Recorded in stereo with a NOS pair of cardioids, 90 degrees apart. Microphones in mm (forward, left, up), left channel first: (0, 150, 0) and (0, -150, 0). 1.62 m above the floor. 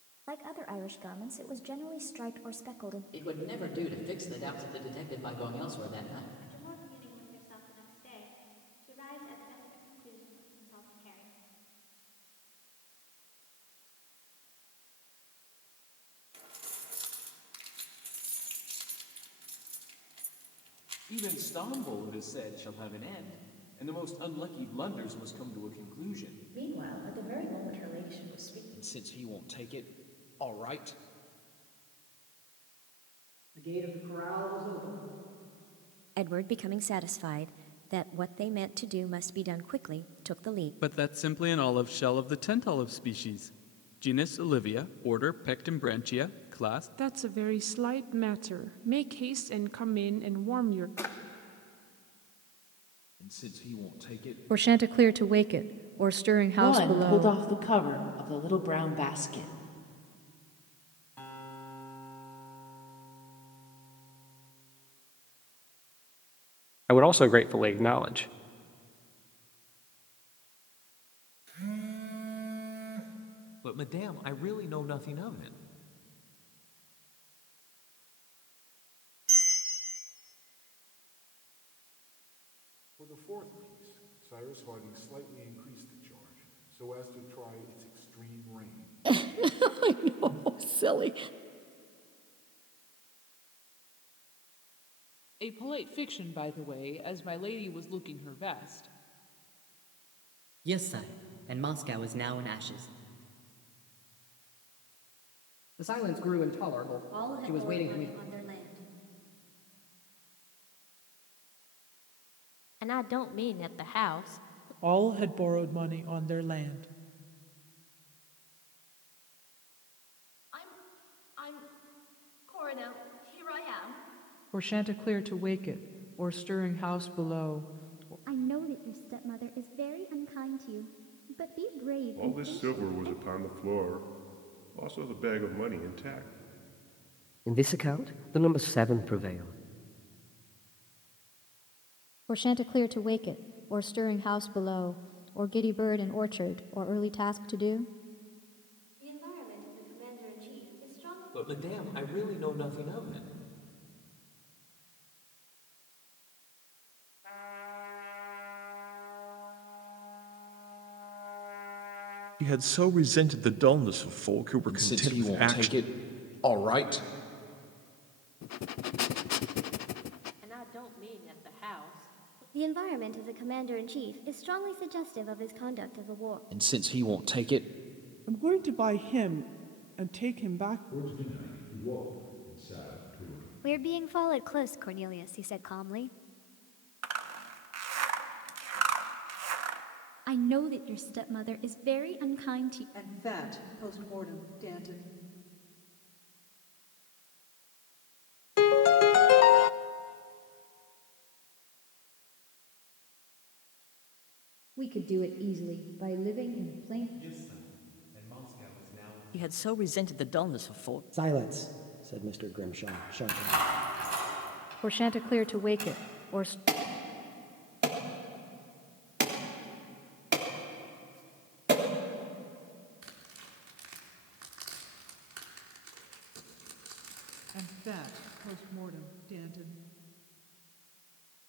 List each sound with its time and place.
0.3 s a woman speaking: 10° right, 1.8 m
3.1 s a man speaking: 15° left, 7 m
6.4 s a woman speaking: 25° left, 5 m
16.3 s keys jangling: 20° right, 3 m
21.1 s a man speaking: 10° left, 3 m
26.5 s a woman speaking: 30° right, 7 m
28.7 s a man speaking: 20° left, 1.6 m
33.5 s a man speaking: 45° right, 4 m
36.2 s a woman speaking: 65° right, 0.6 m
40.8 s a man speaking: 55° left, 0.6 m
47.0 s a woman speaking: 55° right, 0.7 m
51.0 s a drawer: 10° left, 2 m
53.2 s a man speaking: 70° left, 1.5 m
54.5 s a woman speaking: 35° right, 0.7 m
56.6 s a woman speaking: 25° left, 2.5 m
61.2 s a guitar: 5° left, 5.5 m
66.9 s a man speaking: 5° left, 0.5 m
71.5 s a phone buzzing: 35° right, 2.5 m
73.6 s a man speaking: 65° left, 1.1 m
79.3 s a bell: 40° right, 2 m
83.0 s a man speaking: 5° right, 4 m
89.0 s a giggle: 15° right, 0.7 m
95.4 s a woman speaking: 20° left, 1.0 m
100.7 s a man speaking: 35° right, 1.5 m
105.8 s a man speaking: 70° left, 1.4 m
107.1 s a woman speaking: 50° right, 3.5 m
112.8 s a woman speaking: 70° left, 0.9 m
114.8 s a woman speaking: 25° right, 0.9 m
120.5 s a woman speaking: 55° left, 3 m
124.5 s a woman speaking: 5° left, 1.0 m
128.3 s a woman speaking: 50° right, 0.9 m
132.2 s a man speaking: 40° right, 1.9 m
137.5 s a man speaking: 5° left, 0.7 m
142.3 s a woman speaking: 15° left, 0.5 m
149.0 s a woman speaking: 55° right, 5.5 m
151.3 s a man speaking: 20° left, 4.5 m
157.2 s a trumpet: 35° left, 4 m
162.4 s a man speaking: 45° right, 0.7 m
164.7 s a man speaking: 15° left, 1.8 m
168.4 s breathing: 60° left, 0.6 m
170.4 s a woman speaking: straight ahead, 3.5 m
172.5 s a woman speaking: 40° right, 1.0 m
176.5 s a man speaking: 15° right, 0.8 m
178.3 s a woman speaking: 25° right, 0.6 m
180.9 s a man speaking: 30° left, 6.5 m
183.6 s a woman speaking: 65° left, 0.6 m
187.0 s a zipper: 60° right, 1.5 m
190.3 s a woman speaking: 55° right, 1.0 m
192.9 s a woman speaking: 10° left, 3.5 m
198.6 s a piano: 60° left, 0.7 m
204.8 s a woman speaking: 25° right, 1.8 m
207.2 s a man speaking: 10° right, 8.5 m
209.3 s a man speaking: 65° left, 0.6 m
211.1 s a man speaking: 20° right, 1.2 m
212.9 s keys jangling: 55° right, 9.5 m
214.8 s a woman speaking: 5° left, 0.7 m
216.7 s an alarm: 35° right, 3.5 m
223.0 s tearing paper: 70° right, 4 m
227.5 s a woman speaking: 60° right, 1.3 m